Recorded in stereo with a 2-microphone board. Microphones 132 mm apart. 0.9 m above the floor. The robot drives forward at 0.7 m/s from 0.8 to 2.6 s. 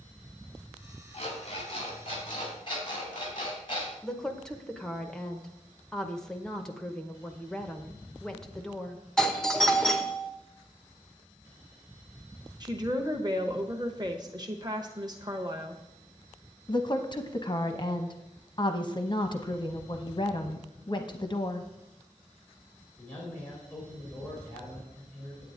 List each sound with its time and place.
1.1 s an alarm clock: 50° left (ahead or behind), 3.5 m; by 3.9 s 40° left (ahead or behind), 4.5 m
4.0 s a woman speaking: 5° left (ahead or behind), 0.8 m
9.2 s a doorbell: 5° left (ahead or behind), 0.9 m
12.6 s a woman speaking: 30° right (ahead or behind), 0.9 m
16.7 s a woman speaking: 35° left (ahead or behind), 0.7 m
23.0 s a man speaking: 15° left (ahead or behind), 3 m